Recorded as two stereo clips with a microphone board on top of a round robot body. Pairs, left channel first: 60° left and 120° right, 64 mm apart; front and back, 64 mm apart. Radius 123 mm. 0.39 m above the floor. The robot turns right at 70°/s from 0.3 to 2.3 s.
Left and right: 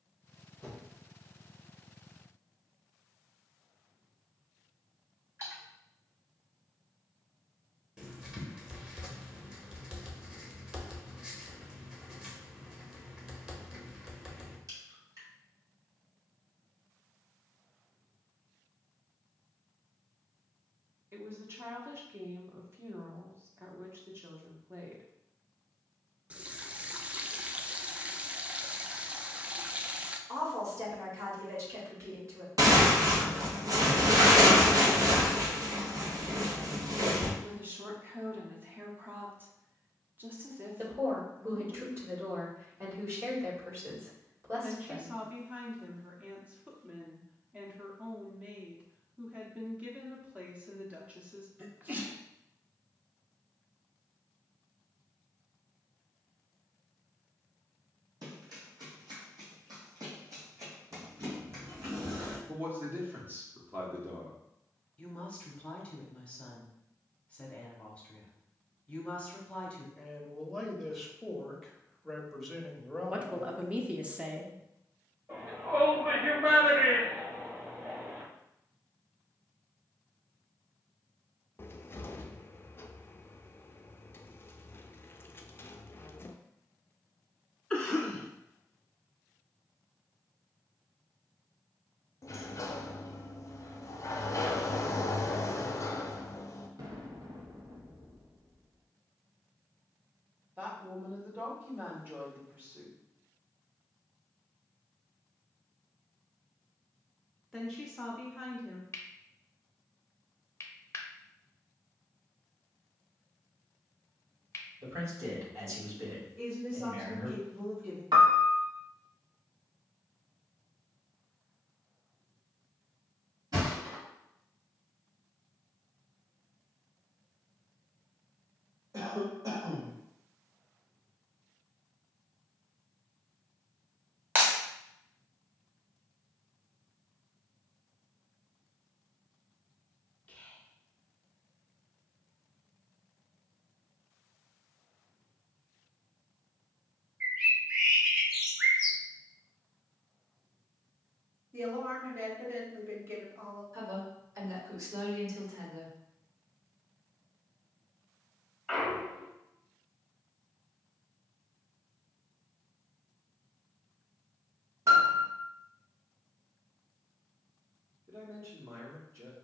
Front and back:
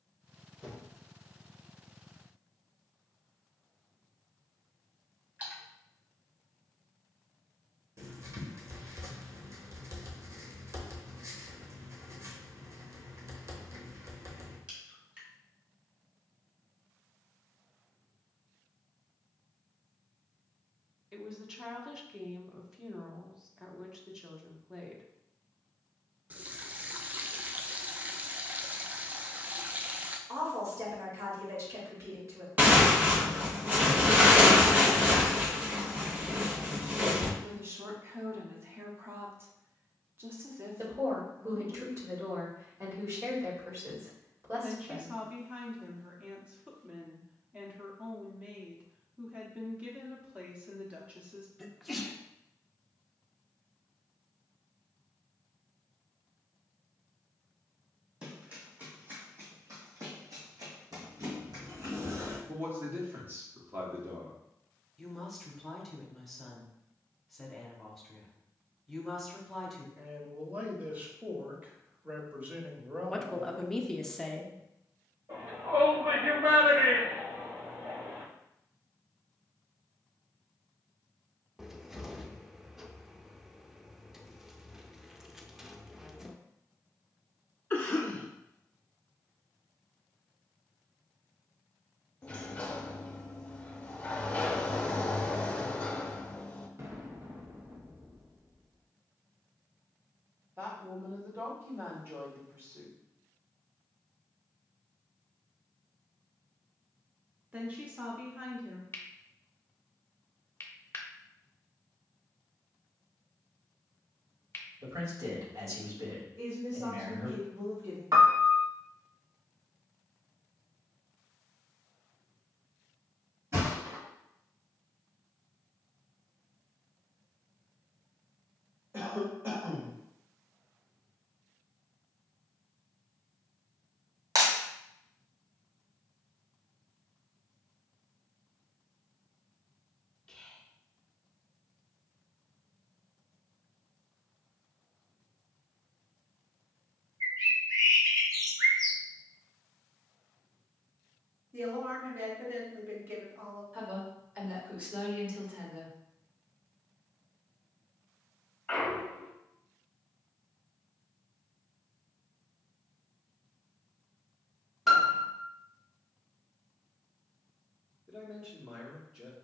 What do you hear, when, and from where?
0.6 s a whoosh: 100° left, 1.6 m; by 0.9 s 125° left, 1.6 m
5.4 s a splash: 125° right, 2 m
8.0 s writing: 165° left, 1.0 m
14.7 s a crack: 110° right, 1.6 m
21.1 s a woman speaking: 100° right, 1.0 m
26.3 s a running tap: 160° right, 0.6 m
30.3 s a woman speaking: 150° right, 2 m
32.6 s tearing paper: 120° right, 1.1 m
37.4 s a woman speaking: 160° right, 1.0 m
40.8 s a woman speaking: 155° right, 2.0 m
44.6 s a woman speaking: 150° right, 1.1 m
51.6 s a sneeze: 90° right, 1.0 m
58.2 s running footsteps: 100° right, 1.5 m; by 61.9 s 170° right, 2.5 m
60.9 s a sliding door: 135° right, 1.2 m
62.5 s a man speaking: 155° right, 1.2 m
65.0 s a woman speaking: 90° left, 1.3 m
70.0 s a man speaking: 150° left, 1.1 m
73.1 s a woman speaking: 70° right, 0.8 m
75.3 s a shout: 170° right, 2 m
81.6 s a cupboard door: 100° left, 0.5 m
87.7 s a cough: 5° right, 1.4 m
92.2 s a sliding door: 65° left, 0.7 m
96.8 s an explosion: 135° right, 0.8 m
100.6 s a woman speaking: 165° right, 1.8 m
107.5 s a woman speaking: 155° left, 1.0 m
108.9 s cutlery clinking: 35° left, 0.7 m
114.8 s a man speaking: 155° right, 2.0 m
116.3 s a woman speaking: 170° right, 2 m
118.1 s a piano: 140° right, 0.8 m
123.5 s a thud: 135° right, 2 m
128.9 s a cough: 130° right, 1.7 m
134.3 s breaking glass: 175° left, 1.2 m
140.3 s whispering: 65° left, 0.8 m
147.2 s a bird: 170° left, 1.4 m
151.5 s a woman speaking: 145° right, 1.6 m
153.7 s a woman speaking: 115° right, 1.6 m
158.7 s a clunk: 35° right, 1.2 m
164.9 s a piano: 90° right, 1.2 m
168.1 s a man speaking: 110° right, 1.6 m